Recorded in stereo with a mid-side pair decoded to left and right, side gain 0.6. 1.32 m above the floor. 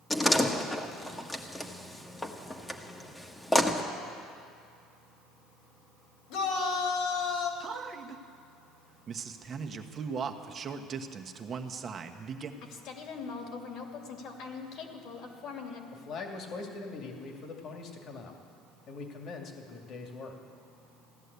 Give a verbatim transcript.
Missus Tanager flew off a short distance to one side and began... I've studied and mulled over notebooks until I'm incapable of forming an... The flag was hoisted immediately for the ponies to come out, and we commenced a good day's work.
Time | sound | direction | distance
0.1 | a door slam | 10° left | 1.4 m
6.3 | a shout | 70° left | 3.5 m
7.6 | a man speaking | 40° right | 1.3 m
12.6 | a woman speaking | 60° left | 2.5 m
15.9 | a man speaking | 50° left | 2.5 m